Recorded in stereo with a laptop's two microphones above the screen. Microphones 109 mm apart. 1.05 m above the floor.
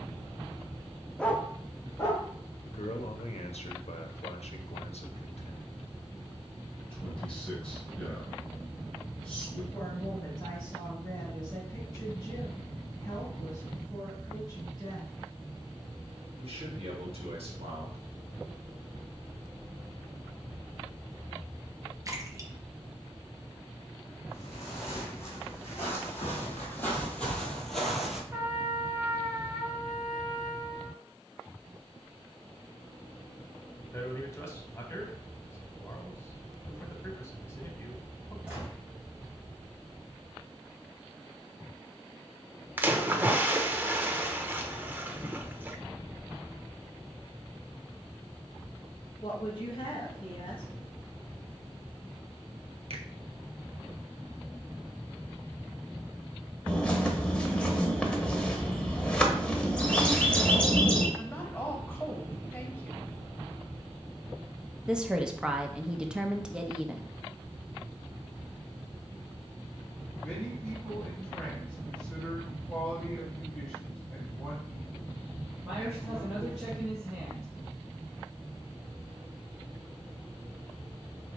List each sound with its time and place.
1.2 s a dog barking: 10° left (ahead or behind), 0.6 m; by 2.2 s 30° left (ahead or behind), 1.5 m
2.6 s a man speaking: 80° left, 0.9 m
6.9 s a man speaking: 10° left (ahead or behind), 3 m
9.7 s a woman speaking: 40° left (ahead or behind), 2 m
16.4 s a man speaking: 60° right (ahead or behind), 1.8 m
22.1 s a splash: 30° right (ahead or behind), 0.8 m
24.3 s footsteps: 30° left (ahead or behind), 2.5 m; by 28.2 s 5° right (ahead or behind), 1.0 m
28.3 s a trumpet: 25° right (ahead or behind), 1.4 m
33.8 s a man speaking: 25° left (ahead or behind), 1.4 m
38.5 s a gunshot: 10° right (ahead or behind), 3 m
42.8 s a splash: 20° right (ahead or behind), 0.7 m
49.2 s a woman speaking: 55° left (ahead or behind), 1.5 m
52.9 s a finger snap: 65° right (ahead or behind), 0.9 m
56.7 s a bird: 10° left (ahead or behind), 1.1 m
61.2 s a woman speaking: 15° left (ahead or behind), 1.5 m
64.9 s a woman speaking: 10° right (ahead or behind), 0.8 m
70.2 s a man speaking: 10° left (ahead or behind), 1.9 m
75.6 s a man speaking: 5° right (ahead or behind), 1.5 m